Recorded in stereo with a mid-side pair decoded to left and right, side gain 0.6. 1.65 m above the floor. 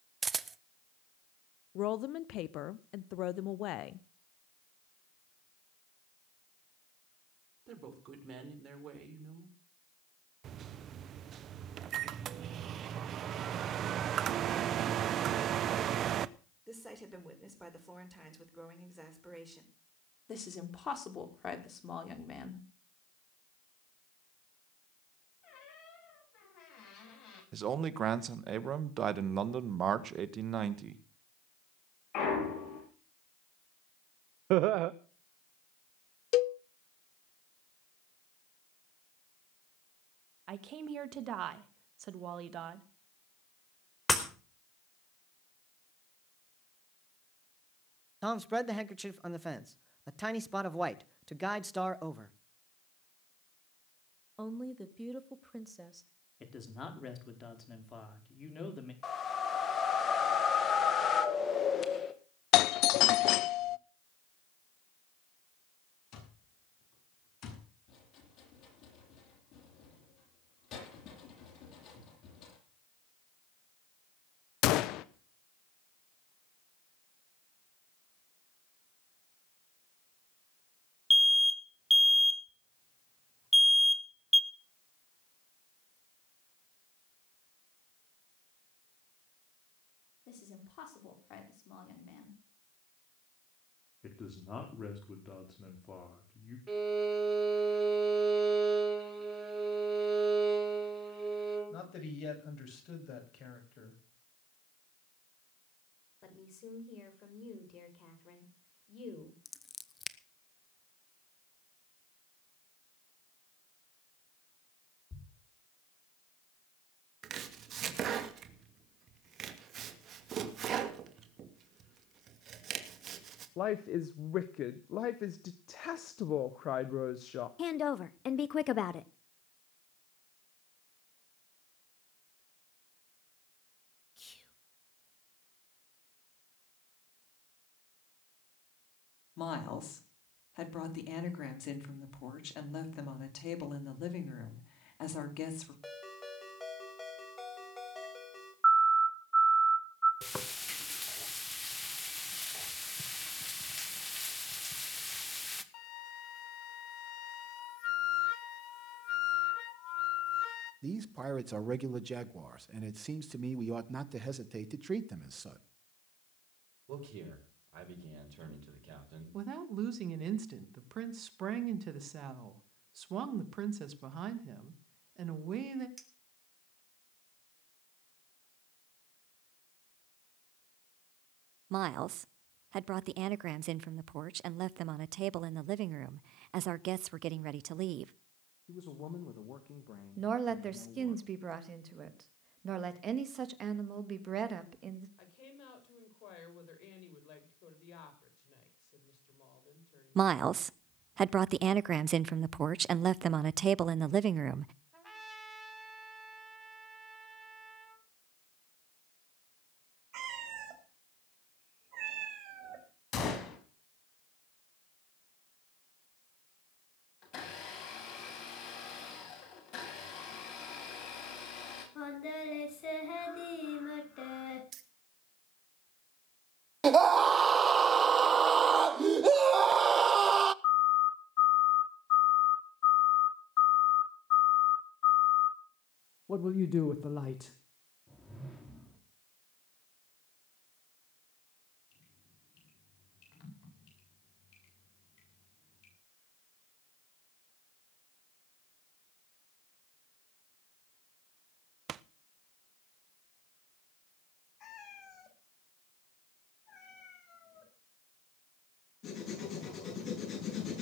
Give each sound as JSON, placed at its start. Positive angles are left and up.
{"t": 0.2, "sound": "a camera shutter", "azimuth_deg": -30, "distance_m": 0.8}
{"t": 1.8, "sound": "a woman speaking", "azimuth_deg": 65, "distance_m": 0.7}
{"t": 7.7, "sound": "a woman speaking", "azimuth_deg": -50, "distance_m": 5.5}
{"t": 10.4, "sound": "a microwave", "azimuth_deg": -55, "distance_m": 0.9}
{"t": 16.7, "sound": "a woman speaking", "azimuth_deg": -10, "distance_m": 6.0}
{"t": 20.3, "sound": "a woman speaking", "azimuth_deg": 35, "distance_m": 4.5}
{"t": 25.4, "sound": "a squeak", "azimuth_deg": 55, "distance_m": 9.0}
{"t": 27.5, "sound": "a man speaking", "azimuth_deg": -45, "distance_m": 1.8}
{"t": 32.1, "sound": "a clunk", "azimuth_deg": 55, "distance_m": 10.0}
{"t": 34.5, "sound": "laughter", "azimuth_deg": -70, "distance_m": 0.7}
{"t": 36.3, "sound": "a cowbell", "azimuth_deg": 65, "distance_m": 0.5}
{"t": 40.5, "sound": "a woman speaking", "azimuth_deg": -55, "distance_m": 2.0}
{"t": 44.1, "sound": "breaking glass", "azimuth_deg": 10, "distance_m": 4.5}
{"t": 48.2, "sound": "a man speaking", "azimuth_deg": -10, "distance_m": 1.2}
{"t": 54.4, "sound": "a woman speaking", "azimuth_deg": -10, "distance_m": 2.5}
{"t": 56.4, "sound": "a man speaking", "azimuth_deg": 30, "distance_m": 5.0}
{"t": 59.0, "sound": "a whoosh", "azimuth_deg": 35, "distance_m": 2.0}
{"t": 62.5, "sound": "a doorbell", "azimuth_deg": 70, "distance_m": 0.6}
{"t": 66.1, "sound": "an alarm clock", "azimuth_deg": 60, "distance_m": 8.5}
{"t": 67.9, "sound": "a rattle", "azimuth_deg": 55, "distance_m": 10.0}
{"t": 74.6, "sound": "a gunshot", "azimuth_deg": 70, "distance_m": 1.0}
{"t": 81.1, "sound": "an alarm", "azimuth_deg": 0, "distance_m": 1.1}
{"t": 90.3, "sound": "a woman speaking", "azimuth_deg": 65, "distance_m": 5.0}
{"t": 94.0, "sound": "a man speaking", "azimuth_deg": 35, "distance_m": 4.5}
{"t": 96.7, "sound": "a violin", "azimuth_deg": -25, "distance_m": 6.5}
{"t": 101.7, "sound": "a man speaking", "azimuth_deg": 60, "distance_m": 9.0}
{"t": 106.2, "sound": "a woman speaking", "azimuth_deg": 55, "distance_m": 6.0}
{"t": 109.5, "sound": "scissors", "azimuth_deg": 20, "distance_m": 1.2}
{"t": 115.1, "sound": "a thud", "azimuth_deg": 30, "distance_m": 3.5}
{"t": 117.2, "sound": "chopping", "azimuth_deg": -50, "distance_m": 2.0}
{"t": 123.6, "sound": "a woman speaking", "azimuth_deg": 55, "distance_m": 1.2}
{"t": 127.6, "sound": "a woman speaking", "azimuth_deg": 45, "distance_m": 0.8}
{"t": 134.2, "sound": "whispering", "azimuth_deg": 15, "distance_m": 2.0}
{"t": 139.4, "sound": "a woman speaking", "azimuth_deg": 60, "distance_m": 4.5}
{"t": 145.8, "sound": "a ringtone", "azimuth_deg": 5, "distance_m": 5.0}
{"t": 148.6, "sound": "a siren", "azimuth_deg": -15, "distance_m": 3.0}
{"t": 150.2, "sound": "frying", "azimuth_deg": 10, "distance_m": 1.7}
{"t": 155.7, "sound": "a flute", "azimuth_deg": 65, "distance_m": 1.2}
{"t": 160.8, "sound": "a man speaking", "azimuth_deg": -30, "distance_m": 1.6}
{"t": 166.9, "sound": "a man speaking", "azimuth_deg": -70, "distance_m": 5.5}
{"t": 169.3, "sound": "a woman speaking", "azimuth_deg": -55, "distance_m": 2.5}
{"t": 176.0, "sound": "a clink", "azimuth_deg": -20, "distance_m": 3.5}
{"t": 181.7, "sound": "a woman speaking", "azimuth_deg": -70, "distance_m": 0.5}
{"t": 188.7, "sound": "a man speaking", "azimuth_deg": 65, "distance_m": 2.5}
{"t": 190.2, "sound": "a woman speaking", "azimuth_deg": -45, "distance_m": 2.5}
{"t": 195.2, "sound": "a woman speaking", "azimuth_deg": 65, "distance_m": 6.5}
{"t": 200.2, "sound": "a woman speaking", "azimuth_deg": -45, "distance_m": 0.6}
{"t": 204.9, "sound": "a trumpet", "azimuth_deg": -10, "distance_m": 5.0}
{"t": 210.1, "sound": "a cat meowing", "azimuth_deg": -65, "distance_m": 3.5}
{"t": 213.1, "sound": "a gunshot", "azimuth_deg": 50, "distance_m": 5.0}
{"t": 217.2, "sound": "a blender", "azimuth_deg": 55, "distance_m": 9.5}
{"t": 221.9, "sound": "singing", "azimuth_deg": 55, "distance_m": 6.5}
{"t": 224.7, "sound": "keys jangling", "azimuth_deg": -60, "distance_m": 1.6}
{"t": 226.8, "sound": "a scream", "azimuth_deg": -35, "distance_m": 0.9}
{"t": 230.6, "sound": "a siren", "azimuth_deg": 60, "distance_m": 3.5}
{"t": 236.3, "sound": "a man speaking", "azimuth_deg": 30, "distance_m": 1.7}
{"t": 238.1, "sound": "a whoosh", "azimuth_deg": 15, "distance_m": 4.0}
{"t": 241.9, "sound": "dripping", "azimuth_deg": 70, "distance_m": 8.0}
{"t": 251.9, "sound": "a pop", "azimuth_deg": -50, "distance_m": 0.7}
{"t": 254.6, "sound": "a cat meowing", "azimuth_deg": 45, "distance_m": 6.5}
{"t": 259.0, "sound": "writing", "azimuth_deg": 45, "distance_m": 8.0}